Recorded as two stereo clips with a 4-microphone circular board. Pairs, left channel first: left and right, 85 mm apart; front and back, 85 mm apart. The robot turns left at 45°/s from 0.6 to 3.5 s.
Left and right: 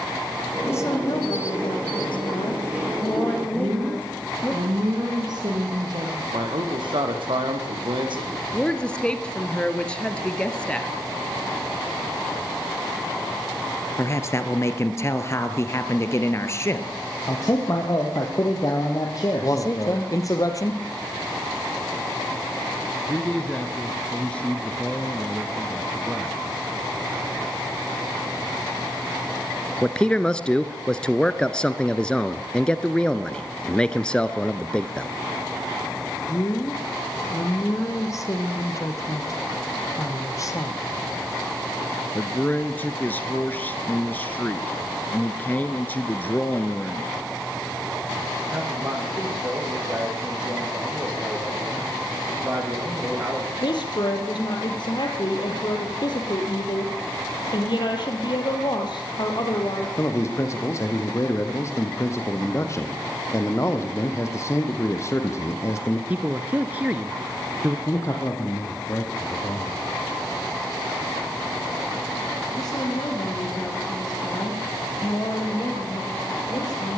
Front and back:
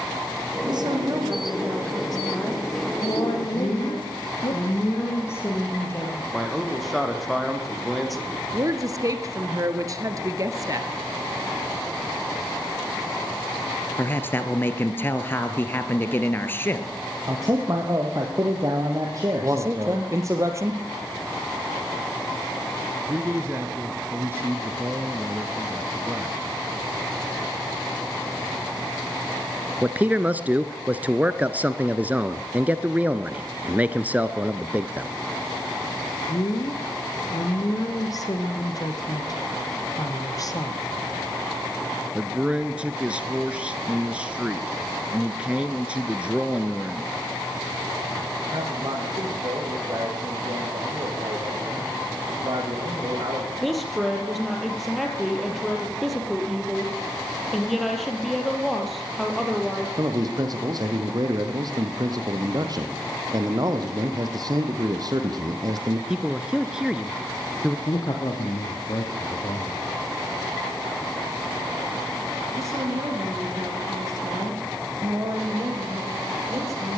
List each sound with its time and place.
0.6 s a woman speaking: 150° left, 5 m; by 4.5 s 25° left, 5 m
3.5 s a woman speaking: 60° right, 4.5 m
6.3 s a man speaking: 90° right, 4.5 m
8.5 s a woman speaking: 160° left, 2 m
14.0 s a man speaking: 50° left, 2 m
17.3 s a man speaking: 135° left, 3 m
19.4 s a man speaking: 130° left, 2.5 m
23.1 s a man speaking: 150° left, 1.9 m
29.8 s a man speaking: 150° left, 1.1 m
36.3 s a woman speaking: 40° left, 3.5 m
42.1 s a man speaking: 120° left, 1.2 m
48.5 s a man speaking: 150° right, 5 m
53.6 s a woman speaking: 90° left, 3 m
60.0 s a man speaking: 145° left, 3 m
66.1 s a man speaking: 115° right, 1.1 m
67.9 s a man speaking: 40° left, 3 m
72.5 s a woman speaking: 125° left, 8.5 m